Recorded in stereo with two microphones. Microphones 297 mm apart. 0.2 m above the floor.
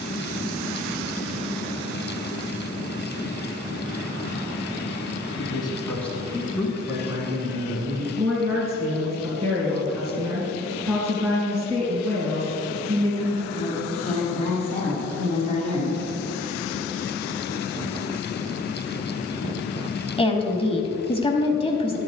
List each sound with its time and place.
5.4 s a man speaking: 20° left (ahead or behind), 1.5 m; by 8.1 s 25° right (ahead or behind), 2.5 m
8.2 s a woman speaking: 55° right (ahead or behind), 3 m
13.5 s a woman speaking: 20° left (ahead or behind), 1.7 m
20.2 s a woman speaking: 20° left (ahead or behind), 1.0 m